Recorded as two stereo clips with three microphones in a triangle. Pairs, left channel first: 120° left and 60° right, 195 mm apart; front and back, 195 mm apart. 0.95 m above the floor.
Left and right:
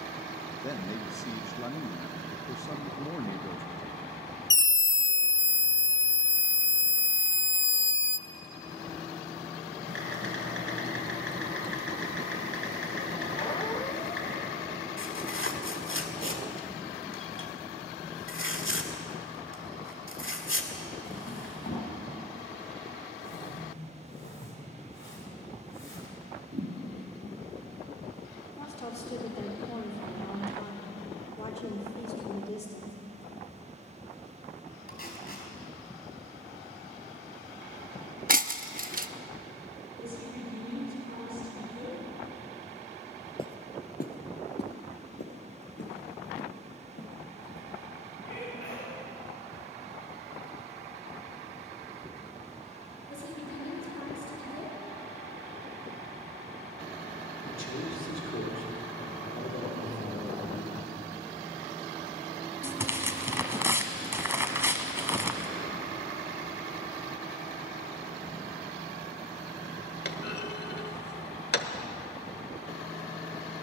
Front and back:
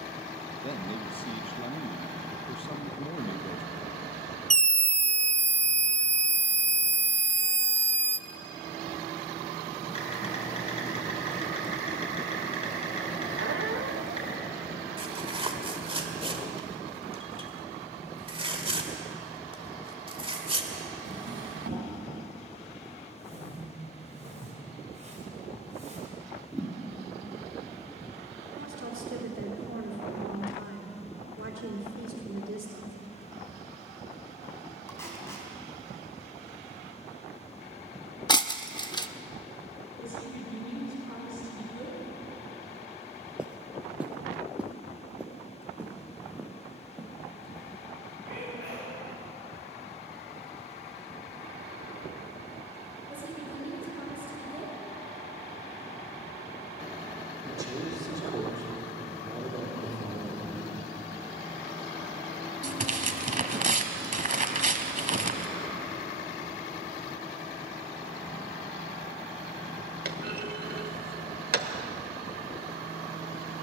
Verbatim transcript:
Then they besieged Lamini for some more negotiations. Stood at their corner for a long time, watching the feast from a distance. Is it convenient to have us here? Is it convenient to have us here? Choose this course.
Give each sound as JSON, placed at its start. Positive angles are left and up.
{"t": 0.6, "sound": "a man speaking", "azimuth_deg": 50, "distance_m": 0.8}
{"t": 4.5, "sound": "a scream", "azimuth_deg": 130, "distance_m": 0.6}
{"t": 9.9, "sound": "typing on a keyboard", "azimuth_deg": -60, "distance_m": 3.5}
{"t": 13.4, "sound": "a squeak", "azimuth_deg": -175, "distance_m": 0.7}
{"t": 15.0, "sound": "tearing paper", "azimuth_deg": 120, "distance_m": 1.6}
{"t": 21.1, "sound": "a drawer", "azimuth_deg": 160, "distance_m": 5.5}
{"t": 23.2, "sound": "a whoosh", "azimuth_deg": 125, "distance_m": 4.0}
{"t": 26.5, "sound": "a thud", "azimuth_deg": -90, "distance_m": 3.0}
{"t": 28.6, "sound": "a woman speaking", "azimuth_deg": 175, "distance_m": 3.5}
{"t": 34.9, "sound": "tape being pulled", "azimuth_deg": 75, "distance_m": 3.5}
{"t": 38.3, "sound": "breaking glass", "azimuth_deg": -60, "distance_m": 0.7}
{"t": 40.0, "sound": "a woman speaking", "azimuth_deg": -15, "distance_m": 8.5}
{"t": 43.4, "sound": "footsteps", "azimuth_deg": 100, "distance_m": 1.0}
{"t": 48.3, "sound": "a sneeze", "azimuth_deg": 150, "distance_m": 6.0}
{"t": 53.1, "sound": "a woman speaking", "azimuth_deg": 100, "distance_m": 4.0}
{"t": 57.5, "sound": "a man speaking", "azimuth_deg": 110, "distance_m": 3.5}
{"t": 62.6, "sound": "tearing paper", "azimuth_deg": -135, "distance_m": 1.3}
{"t": 70.0, "sound": "a clunk", "azimuth_deg": 145, "distance_m": 1.2}